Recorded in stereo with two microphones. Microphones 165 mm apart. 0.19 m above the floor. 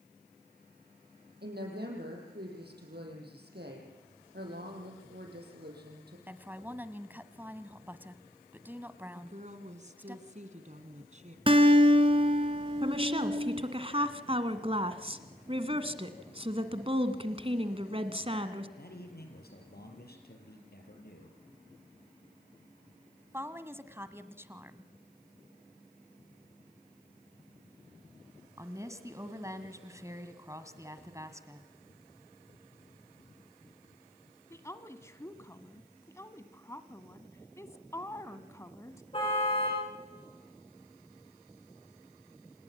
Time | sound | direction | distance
1.4 | a woman speaking | 80° right | 6 m
6.3 | a woman speaking | 10° right (ahead or behind) | 1.0 m
9.2 | a woman speaking | 50° right (ahead or behind) | 2.0 m
11.5 | a guitar | 35° right (ahead or behind) | 1.8 m
12.8 | a woman speaking | 35° right (ahead or behind) | 1.5 m
18.8 | a man speaking | 75° left (ahead or behind) | 4.5 m
23.3 | a woman speaking | 15° right (ahead or behind) | 1.1 m
28.6 | a woman speaking | 20° right (ahead or behind) | 1.7 m
34.5 | a woman speaking | 15° left (ahead or behind) | 1.3 m
39.1 | a car horn | 30° left (ahead or behind) | 8.5 m